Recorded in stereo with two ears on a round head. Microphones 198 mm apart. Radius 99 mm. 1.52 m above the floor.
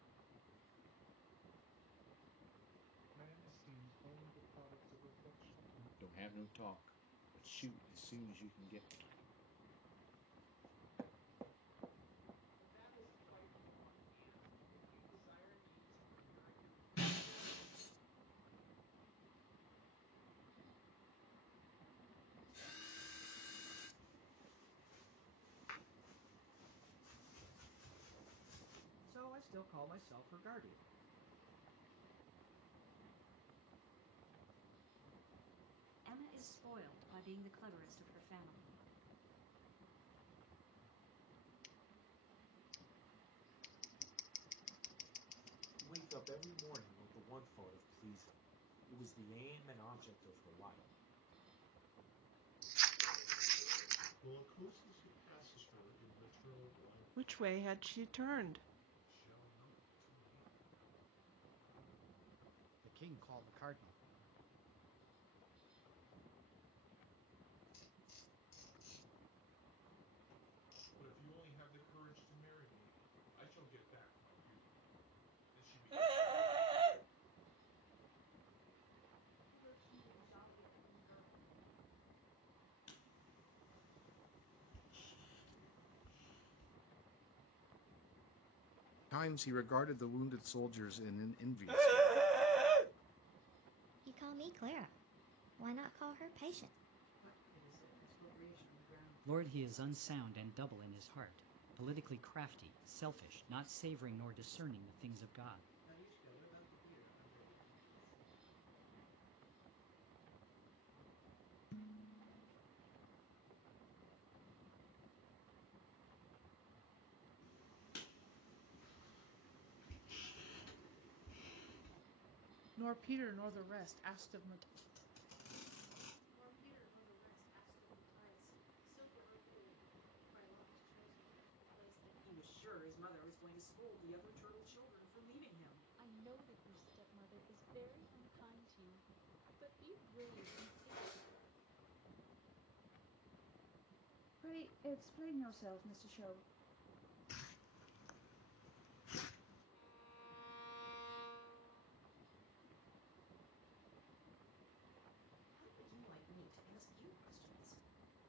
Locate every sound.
3.1 s a man speaking: 35° right (ahead or behind), 3 m
6.0 s a man speaking: 35° left (ahead or behind), 1.0 m
8.9 s crushing: 40° right (ahead or behind), 3 m
10.6 s knocking: 10° right (ahead or behind), 2.0 m
12.6 s a woman speaking: 55° left (ahead or behind), 4.5 m
17.0 s breaking glass: 70° left (ahead or behind), 7 m
22.5 s a drill: 70° left (ahead or behind), 8 m
24.0 s footsteps: 65° left (ahead or behind), 5 m
29.1 s a man speaking: 60° right (ahead or behind), 1.0 m
36.0 s a woman speaking: 70° right (ahead or behind), 1.8 m
41.6 s scissors: 35° left (ahead or behind), 0.6 m
45.8 s a man speaking: 15° left (ahead or behind), 2 m
52.6 s scissors: 60° right (ahead or behind), 0.6 m
54.2 s a man speaking: 75° left (ahead or behind), 7 m
57.2 s a woman speaking: 60° right (ahead or behind), 0.6 m
59.0 s a man speaking: 85° left, 8.5 m
62.8 s a man speaking: 55° right (ahead or behind), 0.6 m
67.7 s cutlery clinking: 80° left, 6 m
71.0 s a man speaking: 35° left (ahead or behind), 4 m
75.9 s a scream: 25° right (ahead or behind), 4 m
79.5 s a woman speaking: 80° left, 3 m
82.9 s writing: 75° left (ahead or behind), 6.5 m
89.1 s a man speaking: 60° left (ahead or behind), 0.5 m
91.7 s a scream: centre (ahead or behind), 3 m
94.1 s a woman speaking: 30° right (ahead or behind), 0.7 m
97.2 s a man speaking: 75° left (ahead or behind), 8.5 m
99.2 s a man speaking: 75° right (ahead or behind), 0.8 m
105.9 s a man speaking: 60° left (ahead or behind), 5 m
111.7 s dishes clattering: 55° left (ahead or behind), 0.8 m
117.4 s writing: 80° left, 5.5 m
122.8 s a woman speaking: 55° right (ahead or behind), 0.9 m
124.8 s tape being pulled: 80° left, 3 m
126.3 s a woman speaking: 65° left (ahead or behind), 7 m
132.2 s a woman speaking: 85° left, 8.5 m
136.0 s a woman speaking: 20° right (ahead or behind), 1.2 m
140.2 s a splash: 50° left (ahead or behind), 5.5 m
144.4 s a woman speaking: 15° left (ahead or behind), 1.0 m
147.3 s a whoosh: 65° left (ahead or behind), 0.5 m
149.8 s a violin: 80° left, 3 m
155.6 s a woman speaking: 55° left (ahead or behind), 5 m